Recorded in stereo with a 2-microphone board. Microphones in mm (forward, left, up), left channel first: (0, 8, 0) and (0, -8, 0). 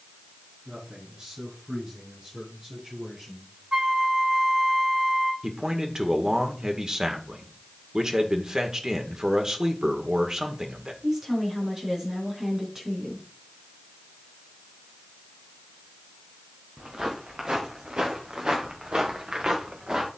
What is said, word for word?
Nothing is so freezing in certain situations. He pointed to a long, heavy sapling, which had been fetched in for a sleeper or something of that. Please tell me how much it is, and I will hand it to you.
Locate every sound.
0.7 s a man speaking: 80° right, 6 m; by 3.5 s 45° right (ahead or behind), 6 m
3.7 s a flute: 45° right (ahead or behind), 2 m
5.4 s a man speaking: 40° right (ahead or behind), 1.8 m
11.0 s a woman speaking: 35° right (ahead or behind), 4.5 m
16.8 s footsteps: 60° right (ahead or behind), 4 m